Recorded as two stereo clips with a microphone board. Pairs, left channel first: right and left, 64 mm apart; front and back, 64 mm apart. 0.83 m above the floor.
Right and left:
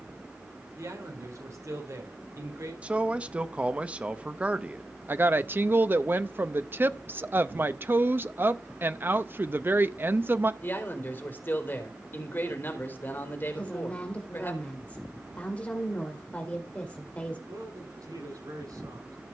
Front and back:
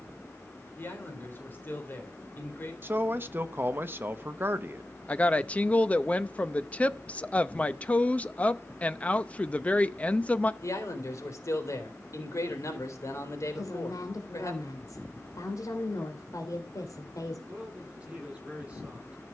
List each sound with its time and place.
0.8 s a man speaking: 55° left, 4 m
2.8 s a man speaking: 150° left, 0.9 m
5.1 s a woman speaking: 55° left, 0.7 m
10.6 s a man speaking: 30° right, 3.5 m
13.6 s a woman speaking: 20° right, 2.5 m
17.5 s a man speaking: 110° left, 9.5 m